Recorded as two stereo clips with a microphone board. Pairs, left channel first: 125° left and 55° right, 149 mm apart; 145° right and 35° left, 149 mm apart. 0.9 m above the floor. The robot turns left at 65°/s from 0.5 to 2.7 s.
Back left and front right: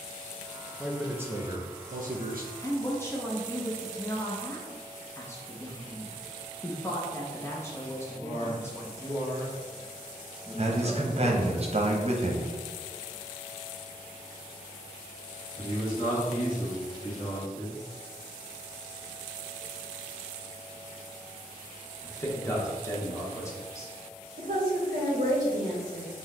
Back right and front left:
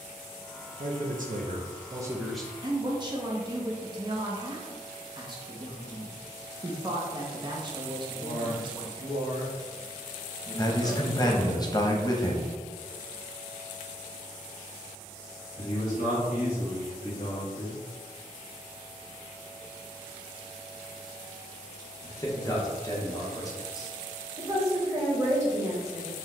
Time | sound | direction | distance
0.8 | a man speaking | 45° left | 0.5 m
2.6 | a woman speaking | 70° left | 0.6 m
8.1 | a man speaking | 5° left | 1.7 m
10.6 | a man speaking | 90° right | 0.7 m
15.6 | a man speaking | straight behind | 1.9 m
22.0 | a man speaking | 175° left | 1.0 m
24.4 | a woman speaking | 35° right | 0.9 m